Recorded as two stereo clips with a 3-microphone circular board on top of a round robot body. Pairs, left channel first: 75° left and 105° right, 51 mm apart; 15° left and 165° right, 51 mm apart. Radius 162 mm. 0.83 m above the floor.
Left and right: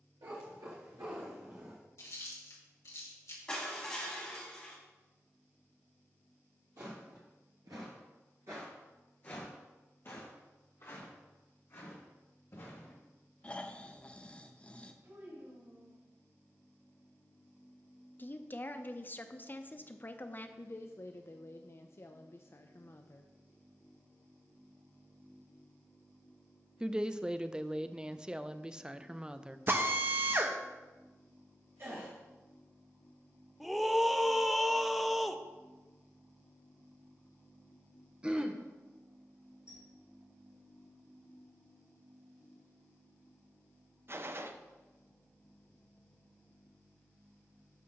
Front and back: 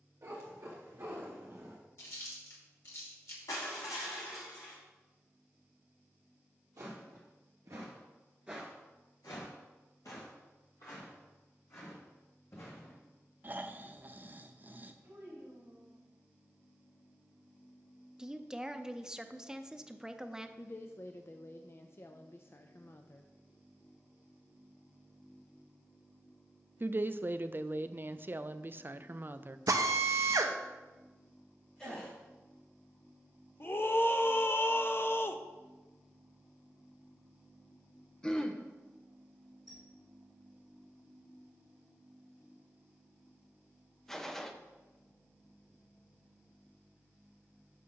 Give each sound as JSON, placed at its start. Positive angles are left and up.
{"t": 0.2, "sound": "a cat meowing", "azimuth_deg": -125, "distance_m": 2.5}
{"t": 2.0, "sound": "chewing", "azimuth_deg": 45, "distance_m": 2.5}
{"t": 3.5, "sound": "crushing", "azimuth_deg": 0, "distance_m": 0.9}
{"t": 6.8, "sound": "footsteps", "azimuth_deg": -135, "distance_m": 1.9}
{"t": 13.4, "sound": "snoring", "azimuth_deg": 140, "distance_m": 0.7}
{"t": 15.0, "sound": "a child speaking", "azimuth_deg": -125, "distance_m": 3.5}
{"t": 18.2, "sound": "a woman speaking", "azimuth_deg": 120, "distance_m": 0.7}
{"t": 20.6, "sound": "a woman speaking", "azimuth_deg": 45, "distance_m": 0.6}
{"t": 26.8, "sound": "a woman speaking", "azimuth_deg": -170, "distance_m": 0.6}
{"t": 29.7, "sound": "a drill", "azimuth_deg": -155, "distance_m": 0.5}
{"t": 31.8, "sound": "a gasp", "azimuth_deg": -65, "distance_m": 3.5}
{"t": 33.6, "sound": "a scream", "azimuth_deg": -15, "distance_m": 0.9}
{"t": 38.2, "sound": "throat clearing", "azimuth_deg": -45, "distance_m": 1.1}
{"t": 39.7, "sound": "a squeak", "azimuth_deg": 100, "distance_m": 1.0}
{"t": 44.1, "sound": "a gunshot", "azimuth_deg": -65, "distance_m": 0.7}